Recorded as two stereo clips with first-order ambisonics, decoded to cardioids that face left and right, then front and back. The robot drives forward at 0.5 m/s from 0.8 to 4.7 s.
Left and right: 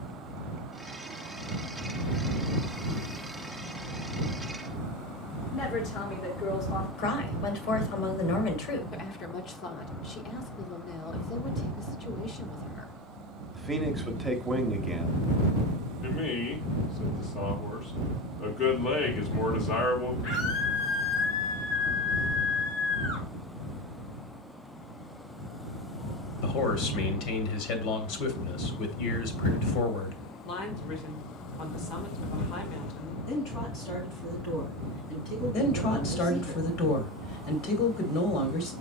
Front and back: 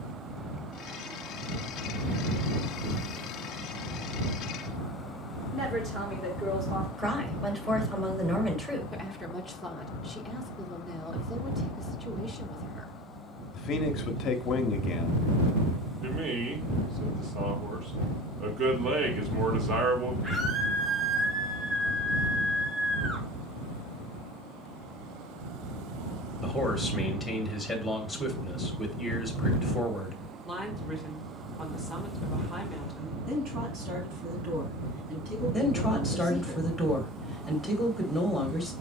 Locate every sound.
5.5 s a woman speaking: 125° left, 1.8 m
7.0 s a woman speaking: 100° left, 1.9 m
8.9 s a woman speaking: 100° left, 1.0 m
13.5 s a man speaking: 10° right, 0.8 m
16.0 s a man speaking: 140° left, 1.8 m
20.2 s a scream: 120° left, 4.5 m
26.4 s a man speaking: 95° left, 1.6 m
30.4 s a woman speaking: 105° left, 1.6 m
33.3 s a woman speaking: 145° left, 5 m
35.5 s a woman speaking: 100° left, 2.0 m